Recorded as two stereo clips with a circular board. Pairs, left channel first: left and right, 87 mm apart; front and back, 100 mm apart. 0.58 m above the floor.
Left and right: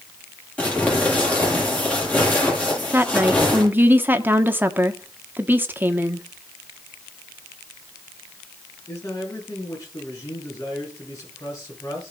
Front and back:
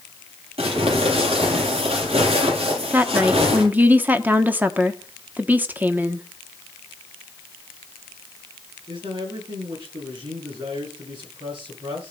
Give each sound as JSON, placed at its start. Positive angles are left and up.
{"t": 0.6, "sound": "crumpling", "azimuth_deg": 165, "distance_m": 9.0}
{"t": 2.9, "sound": "a woman speaking", "azimuth_deg": -125, "distance_m": 1.2}
{"t": 8.9, "sound": "a man speaking", "azimuth_deg": 140, "distance_m": 8.0}